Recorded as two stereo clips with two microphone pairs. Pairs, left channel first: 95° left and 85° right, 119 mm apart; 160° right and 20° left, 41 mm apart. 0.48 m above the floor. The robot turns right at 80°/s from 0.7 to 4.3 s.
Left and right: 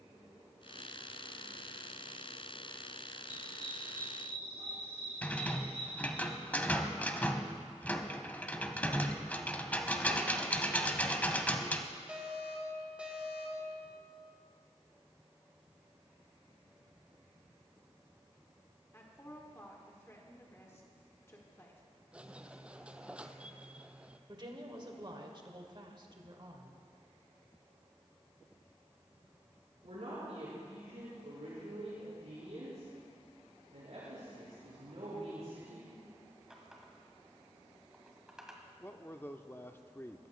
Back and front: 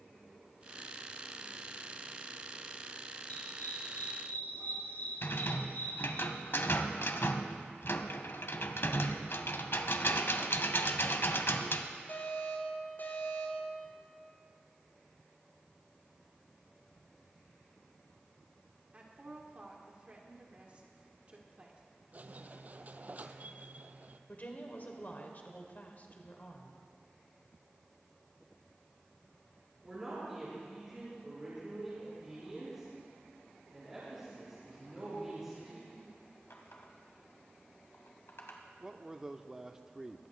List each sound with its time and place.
3.3 s a dog barking: 150° left, 6.5 m; by 6.2 s 125° right, 6.5 m
5.2 s a rattle: 170° left, 0.9 m
12.1 s an alarm: 160° right, 3 m
18.9 s a woman speaking: 45° left, 1.6 m
22.1 s a squeak: 5° right, 0.7 m
24.3 s a woman speaking: 125° right, 1.9 m
29.8 s a man speaking: 55° right, 6 m
36.5 s a running tap: 170° right, 1.9 m
38.8 s a man speaking: 70° left, 0.7 m